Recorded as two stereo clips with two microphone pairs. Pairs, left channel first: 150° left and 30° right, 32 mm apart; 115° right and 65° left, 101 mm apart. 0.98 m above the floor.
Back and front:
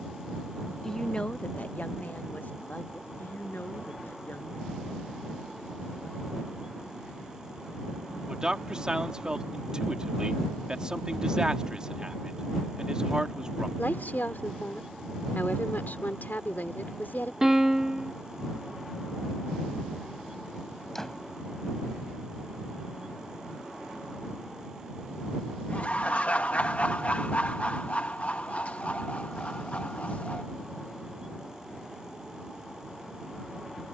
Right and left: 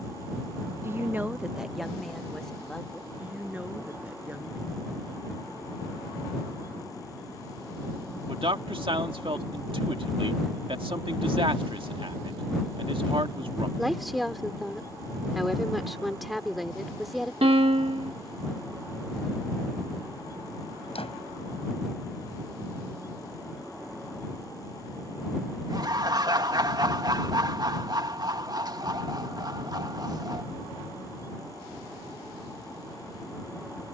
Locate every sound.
0.8 s a woman speaking: 85° left; by 3.1 s 160° left
3.2 s a woman speaking: 140° left
8.3 s a man speaking: 35° left
13.8 s a woman speaking: 150° left
17.4 s a piano: 45° left
20.9 s a door slam: 135° right
25.7 s laughter: 110° left